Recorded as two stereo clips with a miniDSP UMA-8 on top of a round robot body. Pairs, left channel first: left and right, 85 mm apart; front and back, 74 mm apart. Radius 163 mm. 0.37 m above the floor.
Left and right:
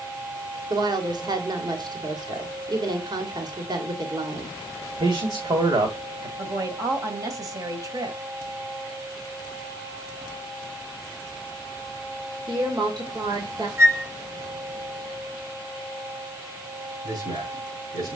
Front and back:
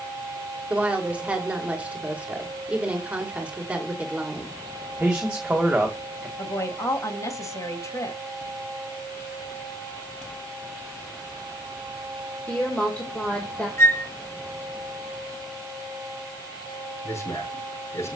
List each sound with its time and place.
0.7 s a woman speaking: 110° right, 2.5 m
5.0 s a man speaking: 110° right, 2.5 m
6.4 s a woman speaking: 45° right, 3 m
12.5 s a woman speaking: 70° right, 2.5 m
13.8 s a flute: 40° right, 1.4 m
17.0 s a man speaking: 50° right, 6.5 m